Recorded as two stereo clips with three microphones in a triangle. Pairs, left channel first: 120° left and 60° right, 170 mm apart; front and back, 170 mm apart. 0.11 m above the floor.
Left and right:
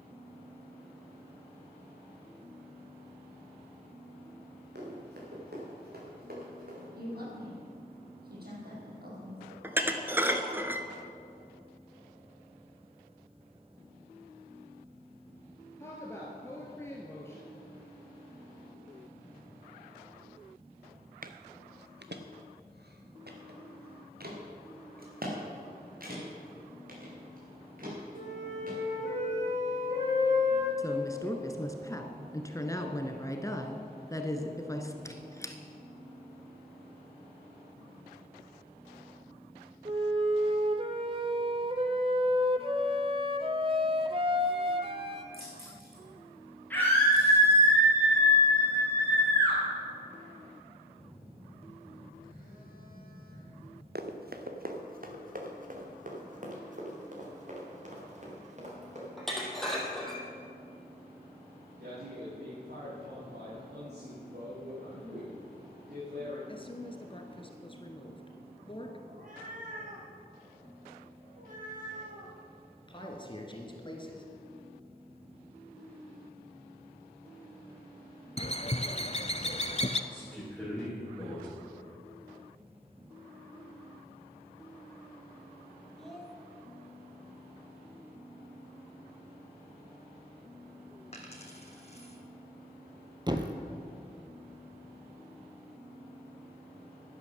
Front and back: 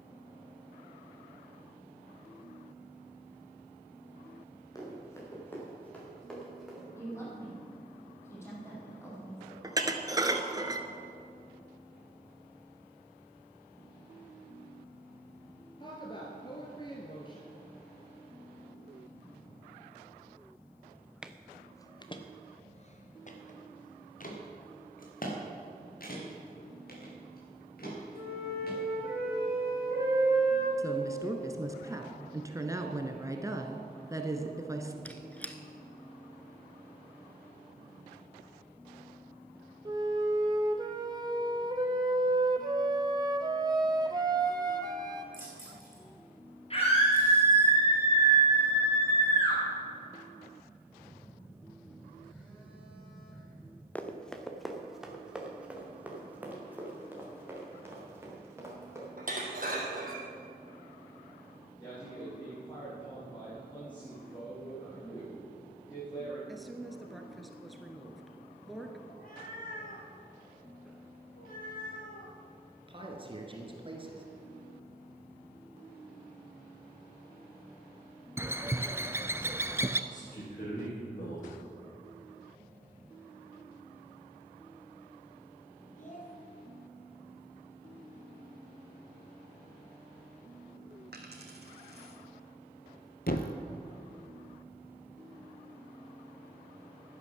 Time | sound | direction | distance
4.8 | running footsteps | 70° right | 5 m
7.0 | a woman speaking | 75° right | 5 m
9.6 | dishes clattering | 130° right | 0.9 m
15.8 | a woman speaking | 50° left | 1.5 m
21.2 | footsteps | 95° right | 0.9 m
28.1 | a flute | 20° right | 4.5 m
30.8 | a woman speaking | 150° left | 1.1 m
35.0 | a squeak | 70° left | 0.9 m
39.9 | a flute | 115° right | 0.9 m
45.3 | keys jangling | 40° right | 5 m
46.7 | a scream | 45° left | 2 m
51.0 | a phone buzzing | 90° left | 4.5 m
54.0 | running footsteps | 80° right | 1.3 m
59.2 | dishes clattering | 150° right | 2.5 m
61.8 | a man speaking | 60° right | 5.5 m
66.5 | a woman speaking | 90° left | 1.4 m
69.1 | a cat meowing | 30° right | 2.5 m
72.8 | a man speaking | 155° left | 2.0 m
78.4 | a bird | 110° left | 0.6 m
80.1 | a man speaking | 35° left | 4 m
86.0 | a child speaking | 30° left | 2.5 m
91.1 | a dropped coin | 170° left | 1.8 m
93.3 | a thud | straight ahead | 1.0 m